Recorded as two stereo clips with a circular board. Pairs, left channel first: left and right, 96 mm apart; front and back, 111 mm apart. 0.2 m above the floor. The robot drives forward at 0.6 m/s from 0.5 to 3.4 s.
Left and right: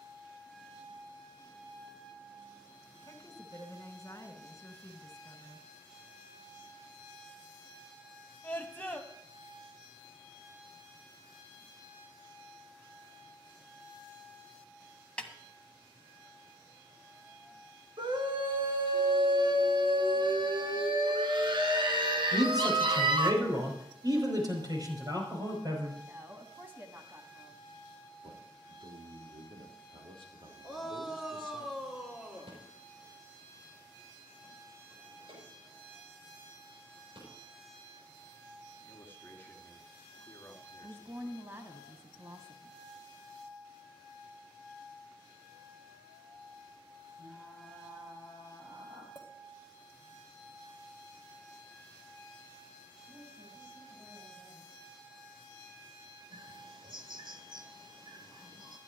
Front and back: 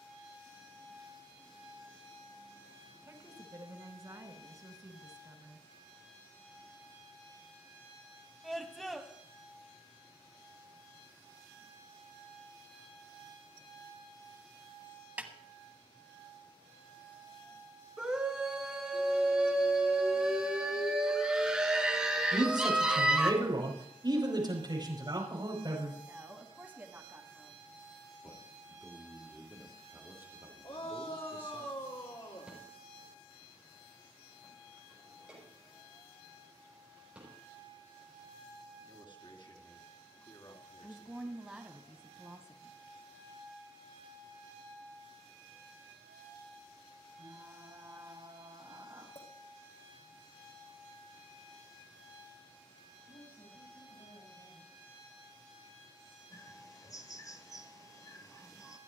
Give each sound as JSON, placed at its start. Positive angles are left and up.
{"t": 3.0, "sound": "a woman speaking", "azimuth_deg": 125, "distance_m": 2.0}
{"t": 8.4, "sound": "a scream", "azimuth_deg": 80, "distance_m": 1.0}
{"t": 15.2, "sound": "a snare drum", "azimuth_deg": 140, "distance_m": 1.5}
{"t": 18.0, "sound": "a scream", "azimuth_deg": -100, "distance_m": 2.5}
{"t": 22.3, "sound": "a man speaking", "azimuth_deg": -135, "distance_m": 5.5}
{"t": 26.0, "sound": "a woman speaking", "azimuth_deg": -125, "distance_m": 1.7}
{"t": 28.2, "sound": "a man speaking", "azimuth_deg": -105, "distance_m": 5.0}
{"t": 30.6, "sound": "a shout", "azimuth_deg": -5, "distance_m": 4.0}
{"t": 32.5, "sound": "a rattle", "azimuth_deg": -100, "distance_m": 7.5}
{"t": 38.8, "sound": "a man speaking", "azimuth_deg": 30, "distance_m": 3.0}
{"t": 40.8, "sound": "a woman speaking", "azimuth_deg": -105, "distance_m": 1.1}
{"t": 47.2, "sound": "frying", "azimuth_deg": -130, "distance_m": 7.5}
{"t": 49.1, "sound": "a clink", "azimuth_deg": 25, "distance_m": 5.0}
{"t": 53.1, "sound": "a woman speaking", "azimuth_deg": 15, "distance_m": 9.0}
{"t": 56.3, "sound": "a bird", "azimuth_deg": -55, "distance_m": 1.1}